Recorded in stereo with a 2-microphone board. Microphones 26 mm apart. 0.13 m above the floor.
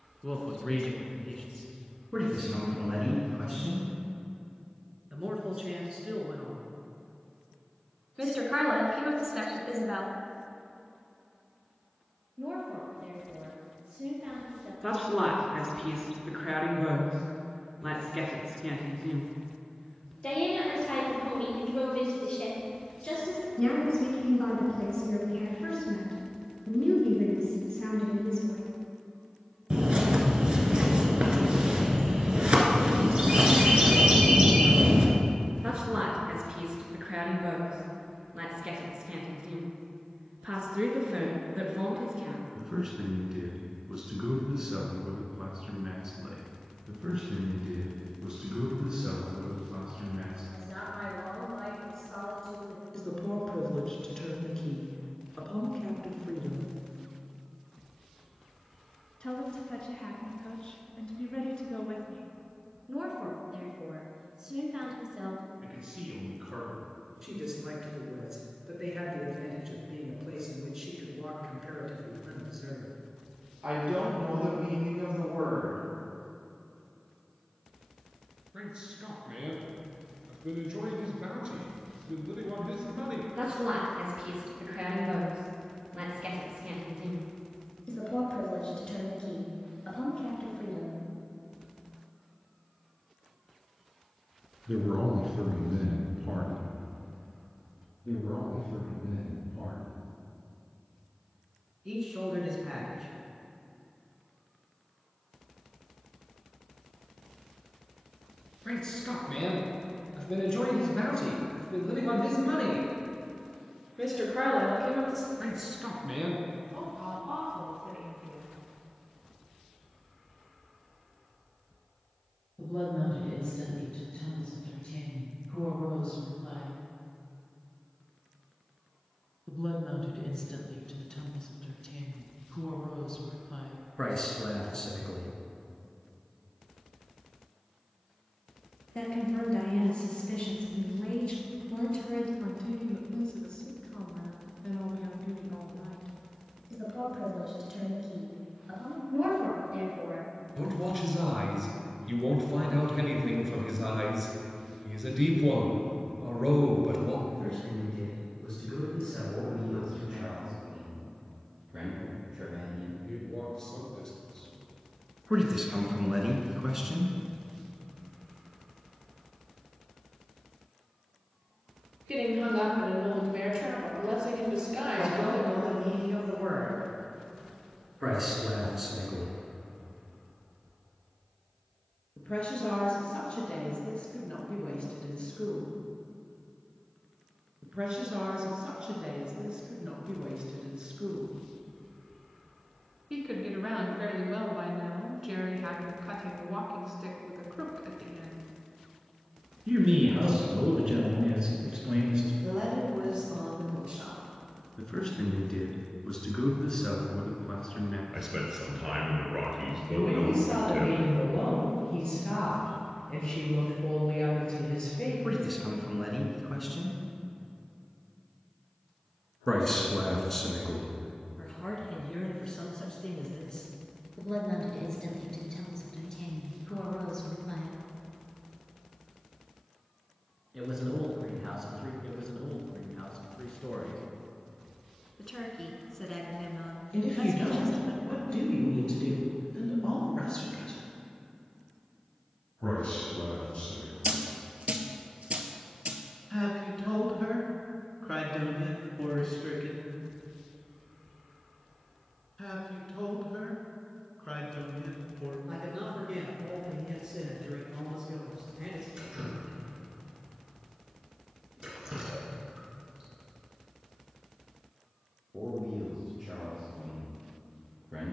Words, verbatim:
This is Uncle Letty. Question. Mister Carlin came up the steps with Isabel. Such light as pierced the crowding roads, like scattered scanty film. Diana untied the pony and drove into the shed. Just as Now as we came by the place where we had first met, a new eagerness sounded in his voice. Such light as pierced the crowding roads, like scattered scanty dim, passed through the fern that formed his camp. The first thing we did was to go to the cellar where the plaster mats lay. The first thing we did was to go to the cellar where the plaster mats. Has not my long life of solitude is the poor privilege to turn the key upon captive freedom. Tell them to fetch a hackney coach and to be ready to go with me. Norfolk, therefore, soon found himself. I could see only Carter. She disliked the woods, but they had the advantage of being a place in which she could walk comparatively unobserved. I don't know the meaning of the word. Great Scott, man. I've been enjoying his bounty. Been living on his money. Such light as pierced the crowding roads, like scattered scanty dim, is the poor privilege to turn the key upon captive freedom. There were only thirty men in the party. There were only thirty men in the party. Each shouldered his package. Great Scott, man. I've been enjoying his bounty. I've been living on his money. Mister Carlyle came up the... Great Scott, man. Oh, how awful, said Anthea. The blood mounted instantly to the temples of D'Artagnan, who arose and replied. The blood mounted instantly to the temples of D'Artagnan, who arose and replied. Price laughed cynically. That confirmed Diana's suspicions, and rage lent her into taking the place of a sick comrade and away on duty all night. Is the poor privilege to turn the key upon Norfolk, therefore. Don't watch his eyes. You won't find out anything from his eyes. He is a deep one, a rogue, but what? The first thing we did was to go to the cellar where the plaster mats. Charles Eaton, Brendan Trevanion. He had walked some distance. Where did this come from, Letty? He questioned. Getting hung up in an old bear trap, a blessing in disguise. I don't know the meaning of the word. Price laughed cynically. The precious hours of such a day as this could not be wasted in school. The precious hours of such a day as this could not be wasted in school. He could get around fairly well by now. Jerry had him cutting a walking stick with a crook at the end. Dear me, how slow the gentleman is, explained Missus The letter was on the bookshelf. The first thing we did was to go to the cellar where the plaster mat. I spent some time in the Rockies, but when no he saw them meeting alone, he stopped, and she looked boldly up into his face. Where did this come from, Letty? He questioned. Price laughed cynically. Her heart had yearned for some such thing as this. The blood mounted instantly to the temples of D'Artagnan, who arose and replied. It was an old greenhouse of three. It was an old greenhouse of three stories. The turkey, said Agamemnon. And if you don't, what do you mean to do? And all the rest of it. Price laughed cynically. Have you told her? Cried Donia, horror-stricken. Have you told her? Cried Donia, horror. I could not forget all that he had said during Alma's illness, and his... Four Wheels, Charles Wayne.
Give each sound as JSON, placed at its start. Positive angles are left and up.
{"t": 0.2, "sound": "a man speaking", "side_deg": 20, "distance_m": 1.1}
{"t": 2.1, "sound": "a man speaking", "side_deg": -10, "distance_m": 1.7}
{"t": 5.1, "sound": "a man speaking", "side_deg": -30, "distance_m": 1.3}
{"t": 8.2, "sound": "a woman speaking", "side_deg": -20, "distance_m": 1.0}
{"t": 12.4, "sound": "a woman speaking", "side_deg": -50, "distance_m": 2.5}
{"t": 14.8, "sound": "a woman speaking", "side_deg": 0, "distance_m": 1.3}
{"t": 20.2, "sound": "a woman speaking", "side_deg": 40, "distance_m": 2.5}
{"t": 23.6, "sound": "a woman speaking", "side_deg": 35, "distance_m": 1.9}
{"t": 29.7, "sound": "a bird", "side_deg": -40, "distance_m": 1.1}
{"t": 35.6, "sound": "a woman speaking", "side_deg": -40, "distance_m": 1.5}
{"t": 42.5, "sound": "a man speaking", "side_deg": -25, "distance_m": 1.1}
{"t": 46.9, "sound": "a man speaking", "side_deg": -30, "distance_m": 1.6}
{"t": 50.5, "sound": "a woman speaking", "side_deg": 15, "distance_m": 1.6}
{"t": 52.9, "sound": "a woman speaking", "side_deg": 25, "distance_m": 1.4}
{"t": 59.2, "sound": "a woman speaking", "side_deg": 40, "distance_m": 1.3}
{"t": 62.9, "sound": "a woman speaking", "side_deg": -25, "distance_m": 1.3}
{"t": 65.6, "sound": "a man speaking", "side_deg": -35, "distance_m": 2.0}
{"t": 67.2, "sound": "a man speaking", "side_deg": -20, "distance_m": 2.0}
{"t": 73.6, "sound": "a woman speaking", "side_deg": -65, "distance_m": 3.0}
{"t": 78.5, "sound": "a man speaking", "side_deg": -40, "distance_m": 1.7}
{"t": 83.4, "sound": "a woman speaking", "side_deg": -55, "distance_m": 1.9}
{"t": 87.9, "sound": "a woman speaking", "side_deg": 45, "distance_m": 2.0}
{"t": 94.7, "sound": "a man speaking", "side_deg": -20, "distance_m": 1.2}
{"t": 98.0, "sound": "a man speaking", "side_deg": 45, "distance_m": 1.8}
{"t": 101.8, "sound": "a man speaking", "side_deg": -25, "distance_m": 1.7}
{"t": 108.7, "sound": "a man speaking", "side_deg": 30, "distance_m": 1.8}
{"t": 114.0, "sound": "a woman speaking", "side_deg": -10, "distance_m": 1.4}
{"t": 115.4, "sound": "a man speaking", "side_deg": -20, "distance_m": 1.2}
{"t": 116.7, "sound": "a woman speaking", "side_deg": -35, "distance_m": 2.5}
{"t": 122.6, "sound": "a woman speaking", "side_deg": 50, "distance_m": 2.5}
{"t": 129.5, "sound": "a woman speaking", "side_deg": 25, "distance_m": 1.2}
{"t": 134.0, "sound": "a man speaking", "side_deg": 25, "distance_m": 1.3}
{"t": 138.9, "sound": "a woman speaking", "side_deg": 45, "distance_m": 1.9}
{"t": 142.4, "sound": "a woman speaking", "side_deg": 40, "distance_m": 1.5}
{"t": 146.7, "sound": "a woman speaking", "side_deg": -20, "distance_m": 2.0}
{"t": 149.1, "sound": "a woman speaking", "side_deg": -55, "distance_m": 2.5}
{"t": 150.6, "sound": "a man speaking", "side_deg": -5, "distance_m": 1.5}
{"t": 157.3, "sound": "a man speaking", "side_deg": 30, "distance_m": 2.5}
{"t": 159.3, "sound": "a man speaking", "side_deg": -30, "distance_m": 3.0}
{"t": 163.1, "sound": "a man speaking", "side_deg": 25, "distance_m": 2.0}
{"t": 165.3, "sound": "a man speaking", "side_deg": -20, "distance_m": 1.1}
{"t": 172.1, "sound": "a woman speaking", "side_deg": -45, "distance_m": 2.0}
{"t": 174.9, "sound": "a woman speaking", "side_deg": -20, "distance_m": 1.4}
{"t": 178.0, "sound": "a man speaking", "side_deg": -10, "distance_m": 1.8}
{"t": 182.2, "sound": "a woman speaking", "side_deg": 50, "distance_m": 2.0}
{"t": 187.6, "sound": "a woman speaking", "side_deg": -40, "distance_m": 1.6}
{"t": 193.1, "sound": "a woman speaking", "side_deg": -15, "distance_m": 1.2}
{"t": 199.7, "sound": "a man speaking", "side_deg": -40, "distance_m": 1.6}
{"t": 202.4, "sound": "a woman speaking", "side_deg": -55, "distance_m": 2.0}
{"t": 204.8, "sound": "a man speaking", "side_deg": 25, "distance_m": 1.4}
{"t": 208.1, "sound": "a man speaking", "side_deg": -15, "distance_m": 1.7}
{"t": 209.9, "sound": "a woman speaking", "side_deg": 40, "distance_m": 2.5}
{"t": 215.2, "sound": "a man speaking", "side_deg": 0, "distance_m": 1.2}
{"t": 219.5, "sound": "a man speaking", "side_deg": 15, "distance_m": 1.1}
{"t": 221.4, "sound": "a man speaking", "side_deg": 30, "distance_m": 1.3}
{"t": 224.2, "sound": "a woman speaking", "side_deg": 25, "distance_m": 1.7}
{"t": 230.5, "sound": "a man speaking", "side_deg": -15, "distance_m": 1.7}
{"t": 232.0, "sound": "a man speaking", "side_deg": 35, "distance_m": 1.3}
{"t": 235.2, "sound": "a woman speaking", "side_deg": 15, "distance_m": 1.0}
{"t": 236.9, "sound": "a woman speaking", "side_deg": 35, "distance_m": 2.5}
{"t": 242.6, "sound": "a man speaking", "side_deg": 55, "distance_m": 3.0}
{"t": 244.1, "sound": "a dropped coin", "side_deg": -65, "distance_m": 0.8}
{"t": 246.3, "sound": "a man speaking", "side_deg": 15, "distance_m": 1.5}
{"t": 252.4, "sound": "a man speaking", "side_deg": 25, "distance_m": 1.5}
{"t": 255.5, "sound": "a man speaking", "side_deg": -25, "distance_m": 1.7}
{"t": 259.0, "sound": "dripping", "side_deg": -40, "distance_m": 1.6}
{"t": 265.3, "sound": "a man speaking", "side_deg": -10, "distance_m": 2.0}